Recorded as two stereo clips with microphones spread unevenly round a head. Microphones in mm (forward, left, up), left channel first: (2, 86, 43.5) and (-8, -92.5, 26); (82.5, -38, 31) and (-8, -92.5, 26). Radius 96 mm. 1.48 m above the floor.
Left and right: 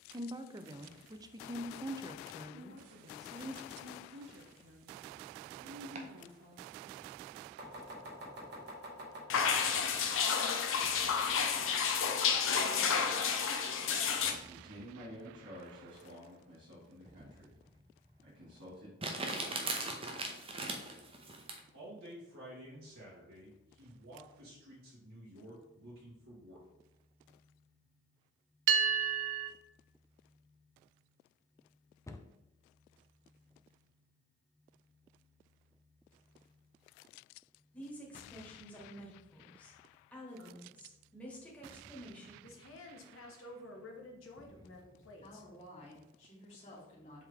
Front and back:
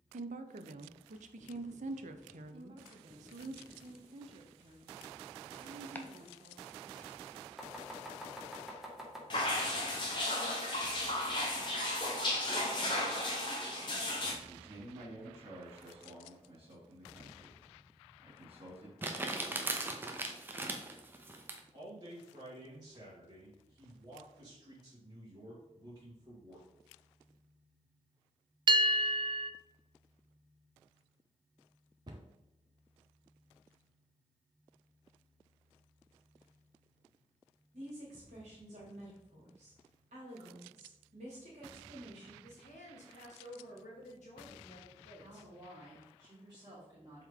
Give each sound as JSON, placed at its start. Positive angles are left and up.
{"t": 0.1, "sound": "a woman speaking", "azimuth_deg": -165, "distance_m": 0.5}
{"t": 2.5, "sound": "a woman speaking", "azimuth_deg": -115, "distance_m": 0.9}
{"t": 6.0, "sound": "chopping", "azimuth_deg": -40, "distance_m": 0.7}
{"t": 7.6, "sound": "chopping", "azimuth_deg": -65, "distance_m": 1.9}
{"t": 9.3, "sound": "dripping", "azimuth_deg": 90, "distance_m": 0.9}
{"t": 14.4, "sound": "a man speaking", "azimuth_deg": -115, "distance_m": 2.5}
{"t": 19.0, "sound": "crumpling", "azimuth_deg": -110, "distance_m": 0.6}
{"t": 21.7, "sound": "a man speaking", "azimuth_deg": -100, "distance_m": 2.0}
{"t": 28.7, "sound": "a bell", "azimuth_deg": -105, "distance_m": 0.5}
{"t": 32.1, "sound": "a cupboard door", "azimuth_deg": 160, "distance_m": 0.6}
{"t": 37.7, "sound": "a woman speaking", "azimuth_deg": 170, "distance_m": 2.0}
{"t": 42.4, "sound": "a woman speaking", "azimuth_deg": 70, "distance_m": 1.4}
{"t": 45.2, "sound": "a woman speaking", "azimuth_deg": 140, "distance_m": 2.5}